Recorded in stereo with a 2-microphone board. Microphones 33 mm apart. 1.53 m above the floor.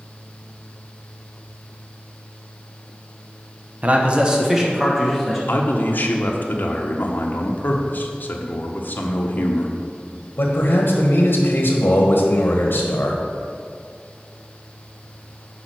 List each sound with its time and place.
3.8 s a man speaking: 40° right (ahead or behind), 1.0 m; by 5.4 s 5° left (ahead or behind), 2.0 m
5.5 s a man speaking: 55° left (ahead or behind), 1.1 m
10.4 s a man speaking: 65° left (ahead or behind), 1.4 m